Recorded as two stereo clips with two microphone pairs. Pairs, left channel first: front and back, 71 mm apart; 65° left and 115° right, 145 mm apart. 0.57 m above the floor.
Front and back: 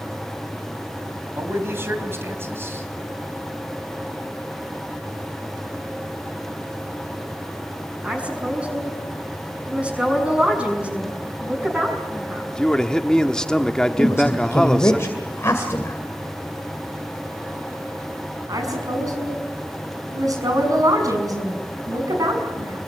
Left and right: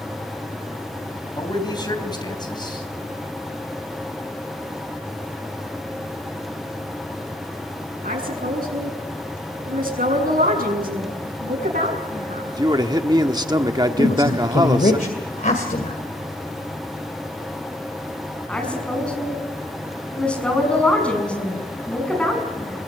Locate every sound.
1.4 s a man speaking: 125° left, 3.5 m
8.0 s a woman speaking: 105° right, 6 m
12.5 s a man speaking: 75° right, 1.3 m
14.0 s a woman speaking: 45° left, 2 m
18.5 s a woman speaking: 150° left, 6 m